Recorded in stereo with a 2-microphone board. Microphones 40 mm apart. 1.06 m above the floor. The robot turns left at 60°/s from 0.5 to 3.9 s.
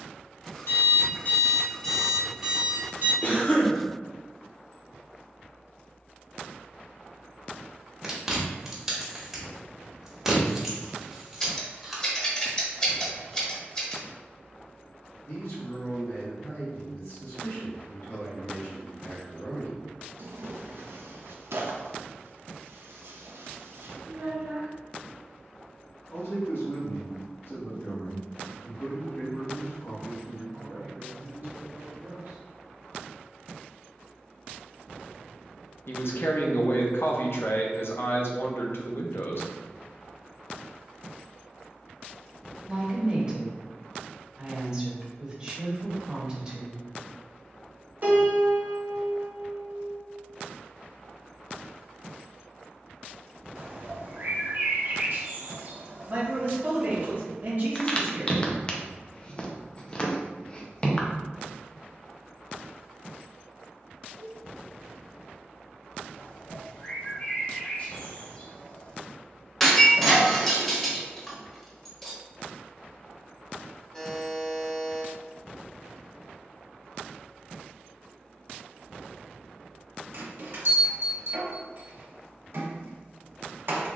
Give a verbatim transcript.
These grown men eyed me with suspicion until I mentioned macaroni. I'll take this with me, said Montgomery, and putting the papers in his pocket, he departed back to his hotel address. He was carrying away the coffee tray, and his eyes wandered to the windows. Like a native, I answered with cheerful promptitude. My room is full of angels, and Jesus is here.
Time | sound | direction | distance
0.7 | an alarm clock | 95° left | 1.3 m
3.2 | a cough | 75° left | 0.8 m
8.0 | chewing | 10° right (ahead or behind) | 1.1 m
11.4 | scissors | 20° left (ahead or behind) | 1.1 m
15.2 | a man speaking | 85° left | 1.8 m
20.2 | tearing paper | 75° right (ahead or behind) | 0.5 m
24.1 | a child speaking | 70° right (ahead or behind) | 0.7 m
26.1 | a man speaking | 60° left (ahead or behind) | 1.3 m
30.5 | a man speaking | 55° right (ahead or behind) | 1.3 m
35.9 | a man speaking | 70° left (ahead or behind) | 0.6 m
42.6 | a woman speaking | 20° right (ahead or behind) | 1.1 m
48.0 | a piano | 45° right (ahead or behind) | 1.1 m
53.6 | a bird | 50° right (ahead or behind) | 0.7 m
56.1 | a man speaking | 45° right (ahead or behind) | 1.2 m
57.8 | a crack | 25° left (ahead or behind) | 0.6 m
64.2 | a cowbell | 55° left (ahead or behind) | 1.4 m
66.2 | a bird | 35° left (ahead or behind) | 1.0 m
69.6 | breaking glass | 5° left (ahead or behind) | 0.8 m
73.9 | a buzzer | 15° left (ahead or behind) | 1.0 m
80.1 | a bell | 60° right (ahead or behind) | 0.7 m